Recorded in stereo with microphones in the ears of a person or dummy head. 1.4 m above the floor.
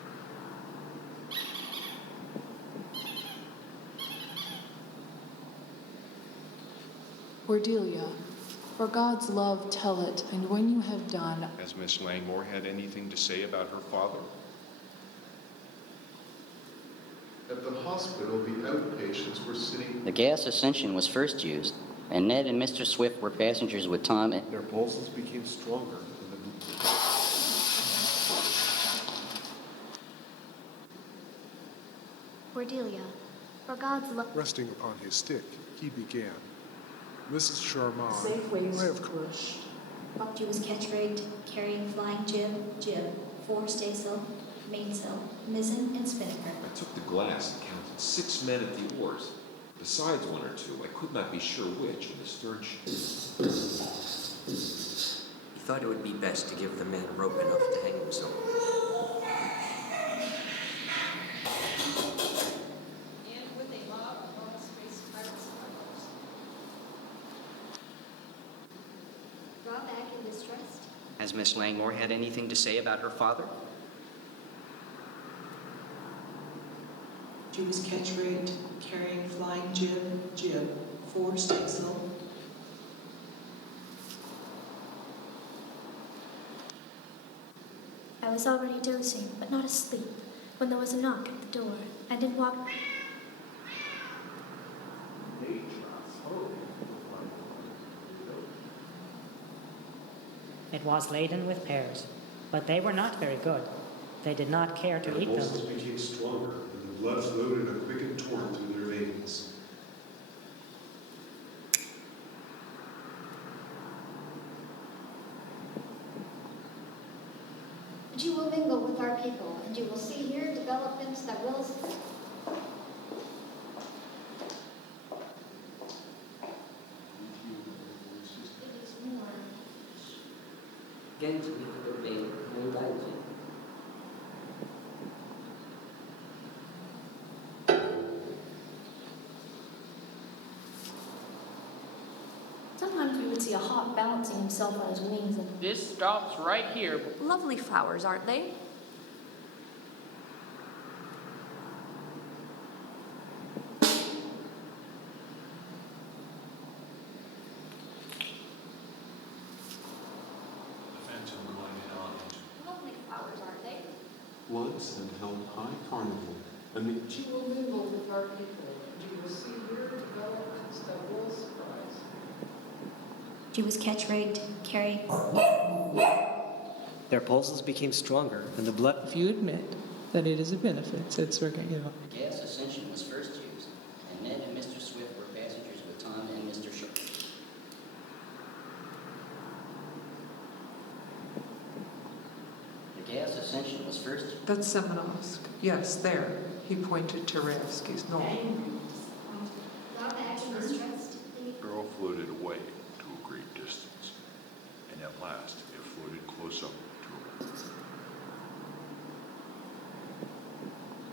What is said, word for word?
Cordelia, for God's love tell it, and when you have done... Has Miss Langmore had anything to say about her father? At the hospital, the outpatients were sitting... The gas Ascension was first used, and Ned and Mister Swift were passengers with Tom and... Their pulses became stronger. Cordelia, for God's love... Resting upon his stick, he began. Missus Sharman, I have crushed. Optimus catchrigged, carrying flying jib, jib, fore staysail, mainsail, mizzen, and spinnaker. I took the glass and counted six men at the oars. Besides one or two, I could not be sure which in the stern sheet. He thought it would be best to give the man rope enough to hang himself. Has Miss Langmore had anything to say about her father? She was catch-rigged, carrying flying jib, jib, fore staysail. I was already dozing, but not asleep, when there was a knock at the door. I didn't walk... It was laden with pears, but they were not very good. They did not care to eat them. Their pulses became stronger, and the blood flowed in a quickened torrent through their veins. But you will mingle with our people, and you will see here developments that will... Gens Victor Bey, Moonlighting. Sometimes we would see a hawk balancing himself on his wings and... This stops right here. Lovely flowers, aren't they? Once and held high carnival amid... You will mingle with our people, and you will see here developments that will surprise. She was catch-rigged, carried... Their pulses became stronger, and the blood... If you admit that it is a benefit, said Sir Gael. The gas Ascension was first used, and Ned and Mister Swift were passengers with Tom and Mister Shaw. The gas Ascension was first... That's Semenovsk. Yes, there. He pointed to Raevsky's note. The girl floated away to a great distance, and at last it floated close up to her.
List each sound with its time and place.
1.3 s a squeak: 25° right (ahead or behind), 1.2 m
7.5 s a woman speaking: 25° left (ahead or behind), 1.0 m
11.6 s a man speaking: 60° left (ahead or behind), 0.9 m
17.5 s a man speaking: centre (ahead or behind), 5 m
20.1 s a man speaking: 5° right (ahead or behind), 0.5 m
24.5 s a man speaking: 15° right (ahead or behind), 1.3 m
26.6 s tape being pulled: 30° left (ahead or behind), 1.1 m
32.5 s a woman speaking: 5° right (ahead or behind), 0.8 m
34.3 s a man speaking: 60° left (ahead or behind), 0.6 m
38.1 s a woman speaking: 25° right (ahead or behind), 1.2 m
40.4 s a woman speaking: 60° right (ahead or behind), 3 m
46.6 s a man speaking: 60° left (ahead or behind), 1.1 m
52.9 s writing: 60° right (ahead or behind), 5.5 m
55.5 s a man speaking: 70° left (ahead or behind), 1.3 m
57.3 s laughter: 60° right (ahead or behind), 4.5 m
61.5 s chopping: 40° left (ahead or behind), 2 m
63.2 s a woman speaking: 85° left, 4.5 m
69.6 s a woman speaking: 50° left (ahead or behind), 2.5 m
71.2 s a man speaking: 75° right (ahead or behind), 0.9 m
77.5 s a woman speaking: 80° right, 3.5 m
81.5 s a piano: 40° right (ahead or behind), 1.3 m
88.2 s a woman speaking: 70° left (ahead or behind), 1.4 m
92.7 s a cat meowing: 20° right (ahead or behind), 6.5 m
95.2 s a man speaking: 65° left (ahead or behind), 1.4 m
100.7 s a man speaking: 45° right (ahead or behind), 0.6 m
105.0 s a man speaking: 65° right (ahead or behind), 4.5 m
111.7 s a finger snap: 70° right (ahead or behind), 0.7 m
118.1 s a woman speaking: 5° left (ahead or behind), 4 m
121.8 s footsteps: 20° left (ahead or behind), 5 m; by 126.6 s 60° left (ahead or behind), 4.5 m
127.1 s a man speaking: 90° left, 7 m
128.6 s a woman speaking: 35° right (ahead or behind), 6 m
131.2 s a man speaking: 80° left, 3.5 m
137.7 s a piano: 50° right (ahead or behind), 1.2 m
142.8 s a woman speaking: 60° left (ahead or behind), 2.5 m
145.6 s a woman speaking: 10° right (ahead or behind), 1.0 m
147.2 s a woman speaking: 70° left (ahead or behind), 0.7 m
153.8 s a snare drum: 85° right, 1.6 m
157.7 s a pop: 10° left (ahead or behind), 0.9 m
160.9 s a man speaking: 35° right (ahead or behind), 3.5 m
162.6 s a woman speaking: 5° left (ahead or behind), 5 m
164.5 s a man speaking: 30° left (ahead or behind), 1.6 m
167.0 s a woman speaking: 85° left, 6 m
173.5 s a woman speaking: 40° right (ahead or behind), 0.9 m
175.1 s a dog barking: 35° right (ahead or behind), 3 m
177.1 s a man speaking: 55° left (ahead or behind), 0.7 m
179.0 s a woman speaking: 25° right (ahead or behind), 0.6 m
182.0 s a man speaking: 60° right (ahead or behind), 3 m
187.0 s crushing: 55° right (ahead or behind), 1.9 m
192.9 s a man speaking: 10° left (ahead or behind), 3.5 m
194.5 s a woman speaking: 80° left, 1.5 m
198.2 s a woman speaking: 60° right (ahead or behind), 6.5 m
199.9 s a woman speaking: 70° right (ahead or behind), 5 m
201.6 s a man speaking: 10° right (ahead or behind), 1.0 m
207.4 s writing: 20° right (ahead or behind), 1.7 m